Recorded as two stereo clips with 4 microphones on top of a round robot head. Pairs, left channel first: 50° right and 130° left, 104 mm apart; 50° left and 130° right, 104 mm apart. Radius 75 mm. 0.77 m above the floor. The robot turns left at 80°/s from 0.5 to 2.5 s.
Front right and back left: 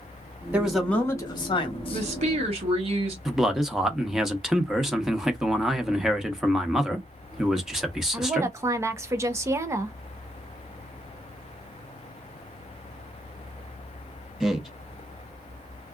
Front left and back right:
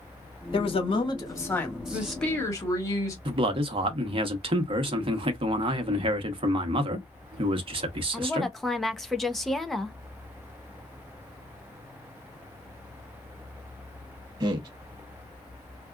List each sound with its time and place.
0.5 s a man speaking: 60° left, 1.2 m; by 2.0 s 60° right, 1.2 m
1.9 s a woman speaking: 155° left, 1.4 m; by 3.1 s 105° left, 1.4 m
3.2 s a man speaking: 140° right, 0.8 m
8.1 s a woman speaking: 135° left, 0.7 m
14.4 s a man speaking: 140° right, 0.8 m